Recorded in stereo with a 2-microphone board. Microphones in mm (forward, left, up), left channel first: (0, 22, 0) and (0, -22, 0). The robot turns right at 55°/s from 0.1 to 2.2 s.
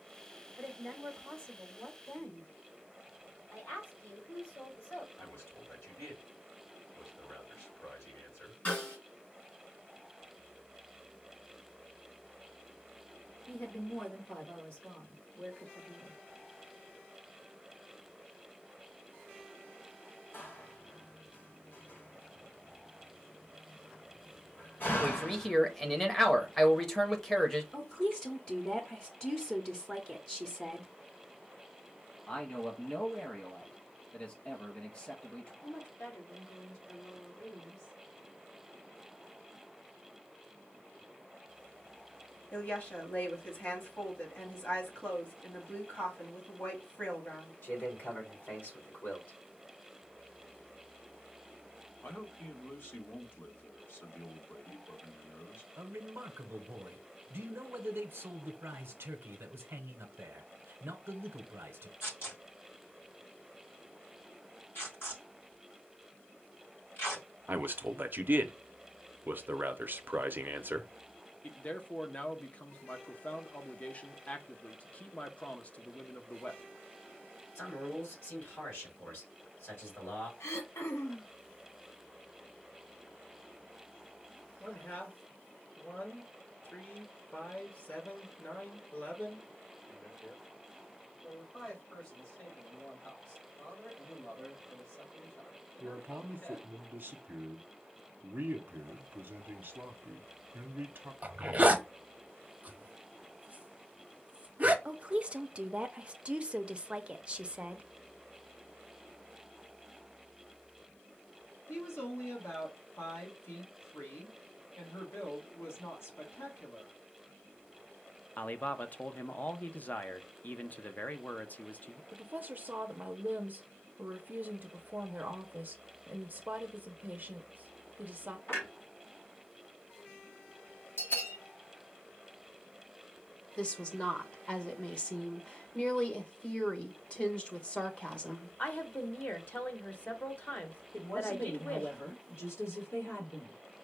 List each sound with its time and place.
0.6 s a woman speaking: 30° right, 3 m; by 2.5 s 60° left, 3 m
3.5 s a woman speaking: 45° left (ahead or behind), 3 m
5.2 s a man speaking: 55° left (ahead or behind), 3.5 m
8.7 s a snare drum: 35° left (ahead or behind), 3 m
13.5 s a woman speaking: 40° left (ahead or behind), 1.7 m
20.3 s a door slam: 55° left (ahead or behind), 1.0 m
25.0 s a man speaking: 10° left (ahead or behind), 0.9 m
27.7 s a woman speaking: 25° left (ahead or behind), 0.9 m
32.3 s a man speaking: 30° left (ahead or behind), 2 m
35.6 s a woman speaking: 55° left (ahead or behind), 2 m
42.5 s a woman speaking: 40° left (ahead or behind), 2.5 m
47.6 s a man speaking: 50° left (ahead or behind), 3 m
52.0 s a man speaking: 50° left (ahead or behind), 1.3 m
55.8 s a man speaking: 60° right (ahead or behind), 0.8 m
62.0 s tearing paper: 55° left (ahead or behind), 3.5 m
67.5 s a man speaking: 50° right (ahead or behind), 0.6 m
71.4 s a man speaking: 30° left (ahead or behind), 0.7 m
77.5 s a man speaking: 55° left (ahead or behind), 3.5 m
80.4 s throat clearing: 85° left, 0.7 m
84.6 s a man speaking: 35° left (ahead or behind), 3 m
91.2 s a man speaking: 40° left (ahead or behind), 2 m
95.8 s a man speaking: 45° right (ahead or behind), 0.8 m
101.2 s a zipper: 35° right (ahead or behind), 0.7 m
104.8 s a woman speaking: 30° right (ahead or behind), 0.5 m
111.7 s a woman speaking: 70° left (ahead or behind), 2 m
118.4 s a man speaking: 40° left (ahead or behind), 0.5 m
122.1 s a woman speaking: 35° right (ahead or behind), 0.5 m
128.5 s a clunk: 60° left (ahead or behind), 3 m
131.0 s a bell: 50° left (ahead or behind), 1.1 m
133.6 s a woman speaking: 30° left (ahead or behind), 1.0 m
138.6 s a woman speaking: 40° left (ahead or behind), 0.9 m
140.9 s a woman speaking: 75° left (ahead or behind), 1.4 m